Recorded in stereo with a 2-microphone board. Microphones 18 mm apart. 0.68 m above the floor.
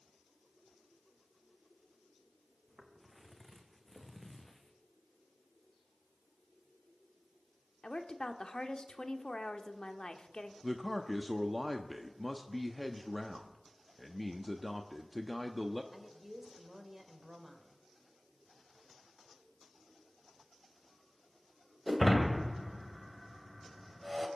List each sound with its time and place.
2.7 s footsteps: 10° right (ahead or behind), 3 m; by 4.7 s 20° left (ahead or behind), 3.5 m
7.8 s a woman speaking: 45° left (ahead or behind), 1.4 m
10.6 s a man speaking: centre (ahead or behind), 0.9 m
15.9 s a woman speaking: 30° right (ahead or behind), 2.5 m
21.9 s breaking glass: 10° right (ahead or behind), 2.5 m